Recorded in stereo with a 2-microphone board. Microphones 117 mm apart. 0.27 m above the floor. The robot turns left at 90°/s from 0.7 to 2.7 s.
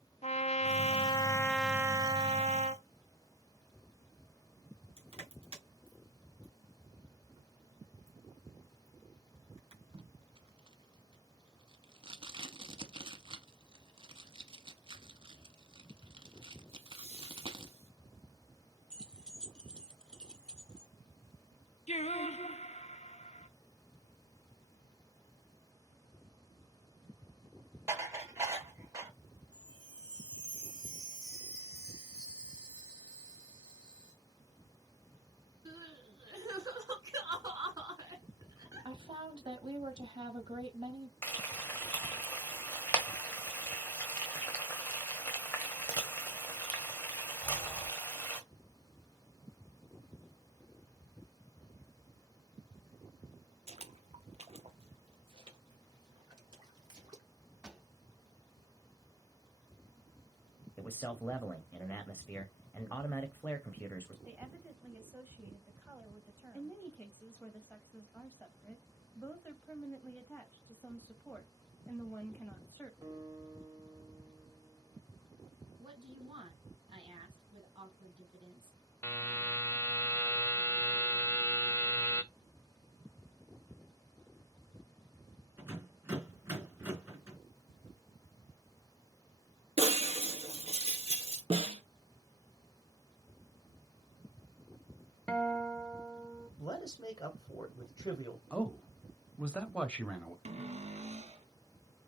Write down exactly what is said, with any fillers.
That we were to have a great many It was self-leveling in an atmosphere, and automatic flare computers were... They evidently associated the color with the term. In many cases where the sexes are separate, both are permanently attached to some support, and the one cannot assert. What do you want? I asked with awkward diffidence. Let us make up for it with trivial... Oh, was that why she ran away?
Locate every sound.
0.2 s a trumpet: 80° left, 0.6 m; by 2.8 s 100° right, 0.6 m
5.0 s crushing: 50° right (ahead or behind), 3 m
9.9 s tape being pulled: 45° right (ahead or behind), 1.0 m
16.7 s laughter: 60° right (ahead or behind), 3 m
18.9 s keys jangling: 5° left (ahead or behind), 0.7 m
21.9 s singing: 80° left, 0.5 m
27.9 s dishes clattering: 25° right (ahead or behind), 3 m
29.5 s a chime: 35° right (ahead or behind), 1.8 m
35.6 s crying: 30° right (ahead or behind), 1.5 m
38.9 s a woman speaking: 45° right (ahead or behind), 1.7 m
41.2 s frying: 20° left (ahead or behind), 1.5 m
47.4 s breathing: 55° right (ahead or behind), 3.5 m
53.7 s footsteps: 60° right (ahead or behind), 0.7 m; by 57.2 s 35° right (ahead or behind), 3.5 m
57.6 s a pop: 10° right (ahead or behind), 1.0 m
60.8 s a man speaking: 20° left (ahead or behind), 1.0 m
64.2 s a woman speaking: 15° right (ahead or behind), 1.8 m
66.5 s a woman speaking: 15° left (ahead or behind), 1.5 m
73.0 s a guitar: 30° right (ahead or behind), 4 m
75.8 s a woman speaking: 40° right (ahead or behind), 2.5 m
79.0 s a buzzer: 20° left (ahead or behind), 0.7 m
85.6 s a rattle: 20° right (ahead or behind), 3.5 m
89.8 s breaking glass: 55° right (ahead or behind), 2 m
91.5 s a snare drum: 55° right (ahead or behind), 2.5 m
95.3 s a guitar: 10° left (ahead or behind), 0.8 m
96.6 s a man speaking: 35° left (ahead or behind), 1.3 m
98.5 s a man speaking: 10° left (ahead or behind), 0.9 m
100.5 s a cupboard door: 70° right (ahead or behind), 1.2 m